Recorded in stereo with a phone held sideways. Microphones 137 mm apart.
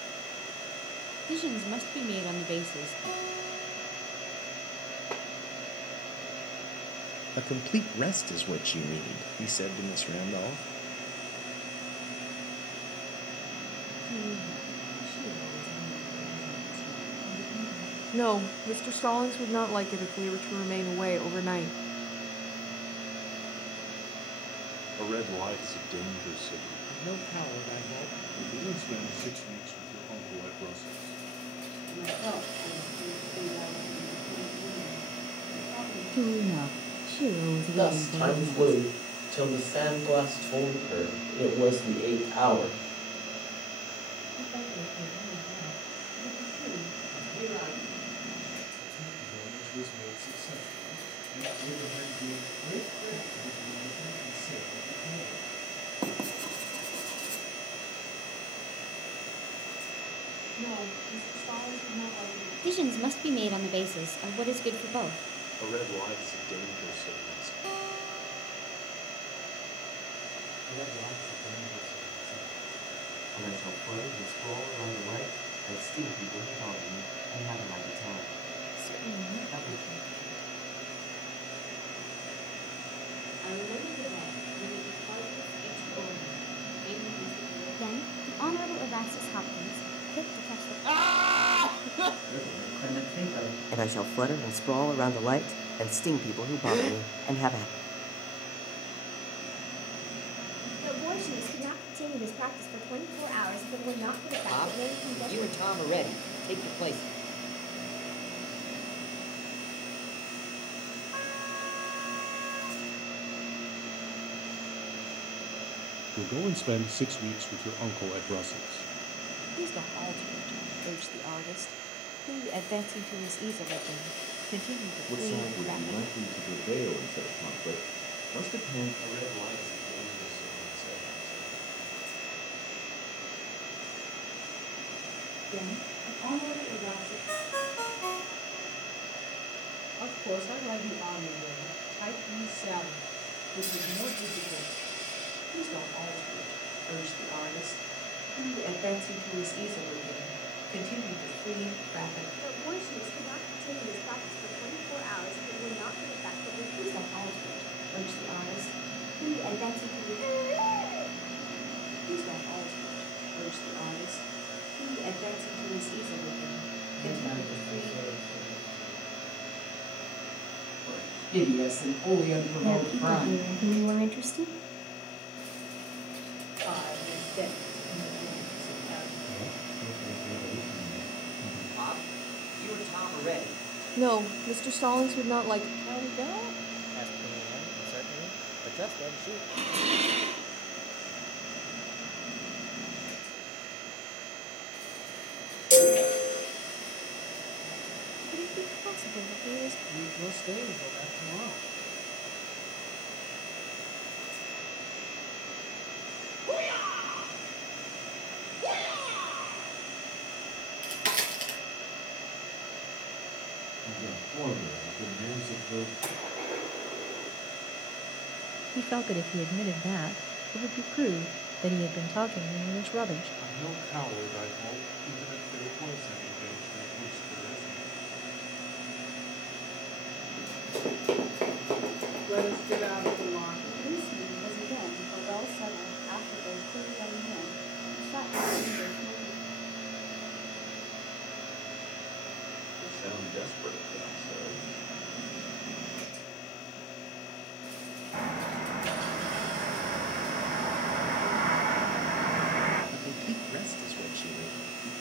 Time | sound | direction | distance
1.3 | a woman speaking | 40° right (ahead or behind) | 0.7 m
3.0 | a guitar | 85° right | 7.5 m
5.1 | a snare drum | 10° left (ahead or behind) | 1.4 m
7.4 | a man speaking | 70° left (ahead or behind) | 0.6 m
14.1 | a woman speaking | 40° right (ahead or behind) | 1.7 m
18.1 | a woman speaking | 10° left (ahead or behind) | 0.5 m
25.0 | a man speaking | 30° right (ahead or behind) | 1.1 m
26.9 | a man speaking | 85° left | 0.7 m
28.4 | a man speaking | 45° right (ahead or behind) | 1.8 m
31.9 | a woman speaking | 35° right (ahead or behind) | 2.5 m
36.1 | a woman speaking | 30° right (ahead or behind) | 0.6 m
37.8 | a woman speaking | 75° right (ahead or behind) | 8.5 m
44.4 | a woman speaking | 50° right (ahead or behind) | 6.5 m
47.1 | a man speaking | 80° right | 4.5 m
49.2 | a man speaking | 40° right (ahead or behind) | 6.5 m
56.0 | writing | 30° right (ahead or behind) | 1.8 m
60.6 | a woman speaking | 75° right (ahead or behind) | 8.5 m
62.6 | a woman speaking | 45° right (ahead or behind) | 0.9 m
65.6 | a man speaking | 20° left (ahead or behind) | 1.3 m
67.6 | a guitar | 55° right (ahead or behind) | 1.7 m
70.7 | a man speaking | 50° right (ahead or behind) | 6.5 m
73.3 | a man speaking | 20° right (ahead or behind) | 3.5 m
78.8 | a woman speaking | 70° left (ahead or behind) | 1.0 m
83.4 | a woman speaking | 40° right (ahead or behind) | 4 m
87.8 | a woman speaking | 30° left (ahead or behind) | 0.7 m
90.8 | laughter | 45° right (ahead or behind) | 0.7 m
92.3 | a man speaking | 80° right | 7 m
93.7 | a man speaking | 20° left (ahead or behind) | 0.6 m
96.7 | a gasp | 5° right (ahead or behind) | 0.7 m
100.8 | a woman speaking | 50° right (ahead or behind) | 1.6 m
104.5 | a man speaking | 50° left (ahead or behind) | 1.0 m
111.1 | a trumpet | 35° right (ahead or behind) | 3 m
116.2 | a man speaking | 45° right (ahead or behind) | 0.5 m
119.6 | a woman speaking | 50° right (ahead or behind) | 0.7 m
125.1 | a man speaking | 40° left (ahead or behind) | 0.9 m
129.0 | a man speaking | 55° right (ahead or behind) | 7 m
135.5 | a woman speaking | 85° right | 5.5 m
137.3 | a ringtone | 15° left (ahead or behind) | 0.6 m
140.0 | a woman speaking | 65° right (ahead or behind) | 2.5 m
143.6 | a dropped coin | 65° right (ahead or behind) | 7 m
145.5 | a woman speaking | 85° right | 6.5 m
152.4 | a woman speaking | 20° left (ahead or behind) | 1.2 m
156.8 | a woman speaking | 45° right (ahead or behind) | 3.5 m
160.2 | a baby crying | 60° left (ahead or behind) | 1.6 m
162.1 | a woman speaking | 65° right (ahead or behind) | 3 m
167.0 | a man speaking | 80° right | 5 m
170.9 | a woman speaking | 45° right (ahead or behind) | 6 m
172.6 | a woman speaking | 50° right (ahead or behind) | 1.5 m
176.7 | a woman speaking | 65° right (ahead or behind) | 5 m
179.3 | a man speaking | 40° right (ahead or behind) | 5 m
181.7 | a man speaking | 70° right (ahead or behind) | 7.5 m
184.0 | a woman speaking | 35° right (ahead or behind) | 0.7 m
185.8 | a man speaking | 25° right (ahead or behind) | 0.7 m
189.5 | dishes clattering | 50° right (ahead or behind) | 0.6 m
195.7 | a chime | 65° left (ahead or behind) | 0.6 m
198.3 | a woman speaking | 60° right (ahead or behind) | 0.6 m
199.9 | a man speaking | 40° right (ahead or behind) | 1.3 m
206.5 | a shout | 50° right (ahead or behind) | 4.5 m
210.5 | a crack | 75° right (ahead or behind) | 4 m
213.8 | a man speaking | 55° right (ahead or behind) | 4 m
216.0 | a gunshot | 55° right (ahead or behind) | 7.5 m
218.8 | a woman speaking | centre (ahead or behind) | 0.6 m
223.4 | a man speaking | centre (ahead or behind) | 1.7 m
230.4 | running footsteps | 50° right (ahead or behind) | 3.5 m
232.3 | a woman speaking | 40° right (ahead or behind) | 2.5 m
233.6 | a woman speaking | 35° right (ahead or behind) | 2.5 m
238.3 | a gunshot | 75° right (ahead or behind) | 5.5 m
242.8 | a man speaking | 60° right (ahead or behind) | 4.5 m
248.1 | a bird | 75° right (ahead or behind) | 4 m
252.9 | a man speaking | 70° right (ahead or behind) | 1.3 m